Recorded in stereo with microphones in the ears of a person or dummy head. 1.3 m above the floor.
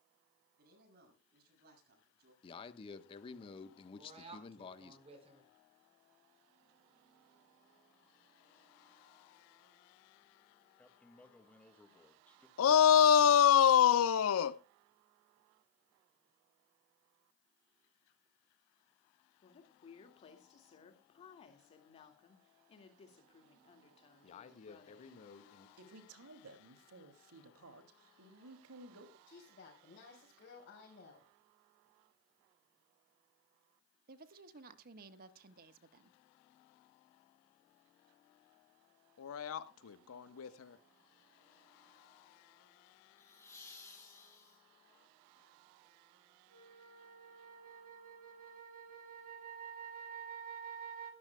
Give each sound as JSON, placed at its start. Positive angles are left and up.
{"t": 0.6, "sound": "a man speaking", "side_deg": -60, "distance_m": 7.0}
{"t": 2.4, "sound": "a man speaking", "side_deg": 30, "distance_m": 1.2}
{"t": 4.0, "sound": "a woman speaking", "side_deg": -35, "distance_m": 5.0}
{"t": 10.8, "sound": "a man speaking", "side_deg": 5, "distance_m": 2.0}
{"t": 12.6, "sound": "a shout", "side_deg": 80, "distance_m": 1.0}
{"t": 19.4, "sound": "a woman speaking", "side_deg": 35, "distance_m": 2.0}
{"t": 24.2, "sound": "a man speaking", "side_deg": 40, "distance_m": 1.8}
{"t": 25.8, "sound": "a man speaking", "side_deg": -85, "distance_m": 2.5}
{"t": 29.3, "sound": "a woman speaking", "side_deg": 55, "distance_m": 5.0}
{"t": 34.1, "sound": "a woman speaking", "side_deg": -55, "distance_m": 1.3}
{"t": 39.2, "sound": "a woman speaking", "side_deg": 80, "distance_m": 1.2}
{"t": 43.2, "sound": "laughter", "side_deg": 20, "distance_m": 3.0}
{"t": 46.5, "sound": "a flute", "side_deg": -50, "distance_m": 3.0}